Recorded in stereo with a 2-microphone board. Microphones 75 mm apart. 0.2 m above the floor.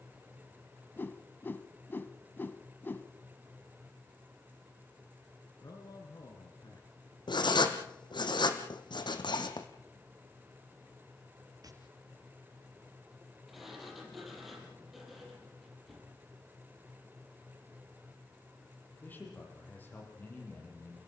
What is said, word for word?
Bishop Butler has helped many men and women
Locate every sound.
1.0 s a whoosh: 30° left (ahead or behind), 0.8 m
5.6 s a man speaking: 55° left (ahead or behind), 2.5 m
7.3 s writing: 85° left, 2 m
11.6 s tapping: 55° right (ahead or behind), 3.5 m
13.5 s a sliding door: centre (ahead or behind), 6 m
19.0 s a man speaking: 25° left (ahead or behind), 7.5 m